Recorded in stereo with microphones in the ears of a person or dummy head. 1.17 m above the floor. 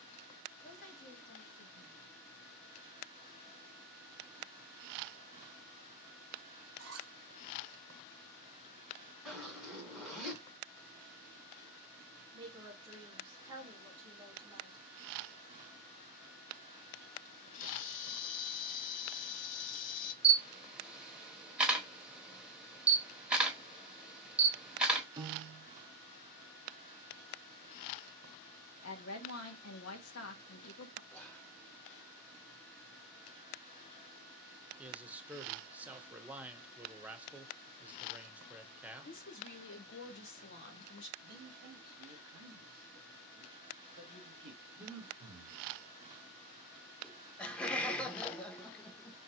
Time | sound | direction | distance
0.6 | a woman speaking | 50° left (ahead or behind) | 1.7 m
6.8 | a squeak | 75° right (ahead or behind) | 1.2 m
9.2 | a zipper | 5° right (ahead or behind) | 2.5 m
12.3 | a woman speaking | 25° right (ahead or behind) | 1.9 m
17.2 | a camera shutter | 50° left (ahead or behind) | 1.0 m
20.2 | a camera shutter | centre (ahead or behind) | 1.0 m
25.2 | a piano | 25° right (ahead or behind) | 0.6 m
28.8 | a woman speaking | 80° left | 1.3 m
31.1 | whispering | centre (ahead or behind) | 1.4 m
34.8 | a man speaking | centre (ahead or behind) | 0.9 m
39.0 | a woman speaking | 55° left (ahead or behind) | 1.1 m
41.2 | a man speaking | 70° right (ahead or behind) | 1.6 m
44.8 | breathing | 10° right (ahead or behind) | 2.5 m
47.0 | laughter | 15° left (ahead or behind) | 0.9 m